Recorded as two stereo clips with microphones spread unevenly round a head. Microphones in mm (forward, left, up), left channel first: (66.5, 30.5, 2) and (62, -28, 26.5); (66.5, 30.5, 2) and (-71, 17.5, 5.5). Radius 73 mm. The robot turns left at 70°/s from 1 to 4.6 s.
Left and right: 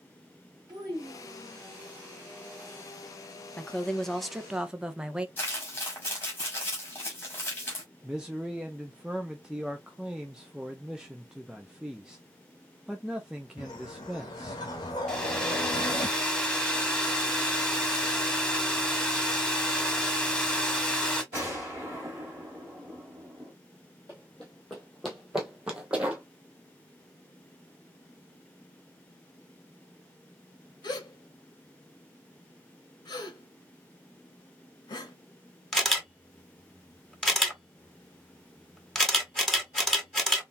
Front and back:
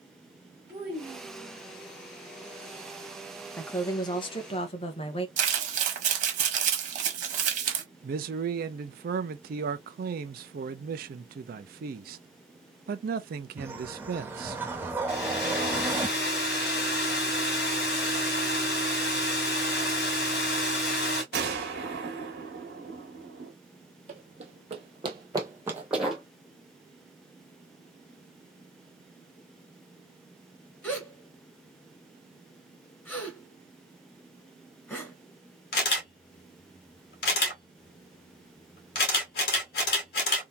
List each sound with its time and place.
0.7 s a child speaking: 95° right, 2.0 m; by 1.7 s 145° right, 2.0 m
3.6 s a woman speaking: 80° left, 0.9 m; by 5.3 s 5° left, 0.9 m
5.4 s crumpling: 155° left, 1.4 m
8.0 s a man speaking: 175° left, 0.7 m
13.6 s a whoosh: 115° left, 0.8 m
15.1 s a hair dryer: 10° left, 2 m
21.3 s a gunshot: 175° right, 1.5 m
24.1 s running footsteps: straight behind, 1.4 m; by 26.2 s 85° right, 1.2 m
30.8 s a gasp: 80° left, 1.6 m
35.7 s a camera shutter: 5° left, 1.7 m